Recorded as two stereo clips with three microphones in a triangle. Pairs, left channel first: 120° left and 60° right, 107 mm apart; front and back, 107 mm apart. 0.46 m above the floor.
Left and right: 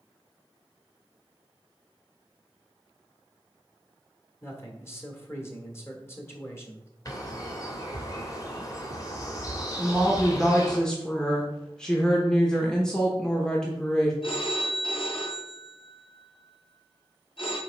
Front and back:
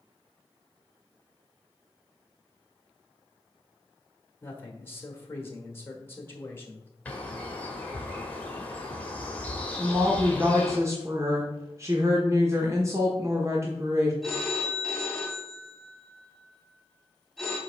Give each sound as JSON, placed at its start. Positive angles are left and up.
{"t": 4.4, "sound": "a man speaking", "azimuth_deg": 60, "distance_m": 1.5}
{"t": 7.0, "sound": "a bird", "azimuth_deg": 70, "distance_m": 1.6}
{"t": 9.8, "sound": "a woman speaking", "azimuth_deg": -165, "distance_m": 1.2}
{"t": 14.2, "sound": "a phone ringing", "azimuth_deg": 85, "distance_m": 2.0}